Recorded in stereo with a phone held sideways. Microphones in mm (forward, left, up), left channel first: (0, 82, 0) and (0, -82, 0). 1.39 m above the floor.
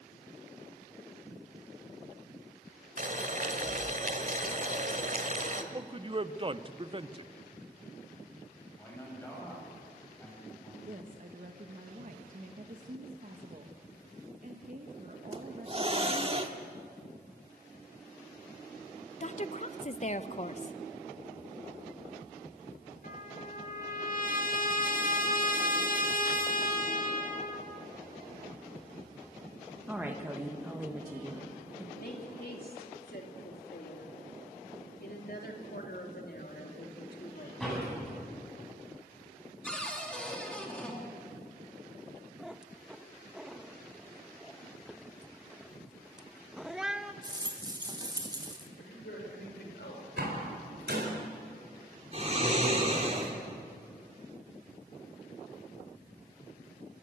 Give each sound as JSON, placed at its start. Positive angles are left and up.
{"t": 3.0, "sound": "boiling", "side_deg": -50, "distance_m": 1.6}
{"t": 5.7, "sound": "a man speaking", "side_deg": -30, "distance_m": 0.6}
{"t": 8.8, "sound": "a man speaking", "side_deg": 15, "distance_m": 8.5}
{"t": 10.9, "sound": "a woman speaking", "side_deg": -50, "distance_m": 1.3}
{"t": 15.3, "sound": "a hiss", "side_deg": -35, "distance_m": 1.3}
{"t": 19.2, "sound": "a woman speaking", "side_deg": 45, "distance_m": 0.8}
{"t": 23.0, "sound": "a trumpet", "side_deg": 55, "distance_m": 1.5}
{"t": 29.9, "sound": "a woman speaking", "side_deg": -10, "distance_m": 1.5}
{"t": 31.9, "sound": "a woman speaking", "side_deg": 65, "distance_m": 2.5}
{"t": 37.6, "sound": "a door slam", "side_deg": 5, "distance_m": 8.0}
{"t": 39.6, "sound": "a cupboard door", "side_deg": 5, "distance_m": 3.0}
{"t": 42.4, "sound": "a cat meowing", "side_deg": -5, "distance_m": 0.7}
{"t": 47.2, "sound": "a rattle", "side_deg": -25, "distance_m": 1.5}
{"t": 48.8, "sound": "a man speaking", "side_deg": 85, "distance_m": 5.0}
{"t": 50.2, "sound": "a door slam", "side_deg": -75, "distance_m": 4.0}
{"t": 52.1, "sound": "snoring", "side_deg": -40, "distance_m": 4.5}